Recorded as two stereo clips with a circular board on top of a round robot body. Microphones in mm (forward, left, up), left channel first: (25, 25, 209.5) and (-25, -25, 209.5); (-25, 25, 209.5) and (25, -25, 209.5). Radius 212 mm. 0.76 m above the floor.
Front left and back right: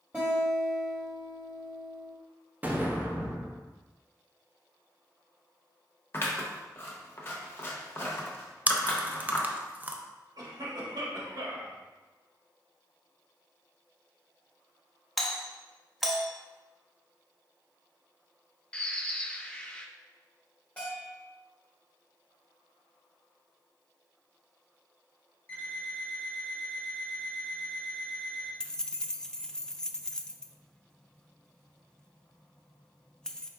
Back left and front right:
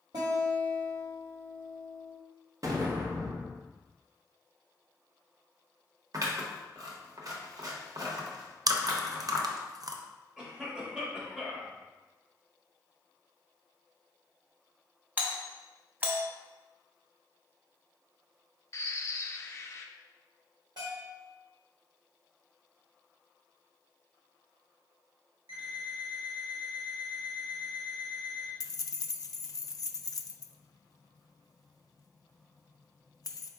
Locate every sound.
0.1 s a guitar: 65° right, 0.6 m
2.6 s an explosion: 75° right, 1.0 m
6.1 s scissors: 10° right, 0.9 m
8.7 s chewing: 70° right, 0.6 m
10.4 s a cough: 125° right, 2 m
15.2 s a doorbell: 45° right, 1.1 m
18.7 s a bird: 115° left, 0.7 m
20.8 s a bell: 25° right, 0.7 m
25.5 s an alarm clock: 25° right, 1.1 m
28.6 s keys jangling: 125° left, 0.5 m